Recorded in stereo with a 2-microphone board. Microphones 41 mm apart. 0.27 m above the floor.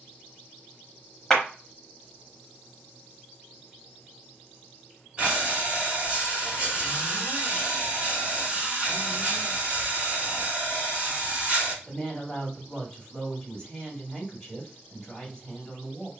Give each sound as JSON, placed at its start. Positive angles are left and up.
{"t": 1.3, "sound": "a clap", "side_deg": 10, "distance_m": 0.8}
{"t": 5.2, "sound": "breathing", "side_deg": -30, "distance_m": 1.4}
{"t": 11.8, "sound": "a woman speaking", "side_deg": 15, "distance_m": 1.5}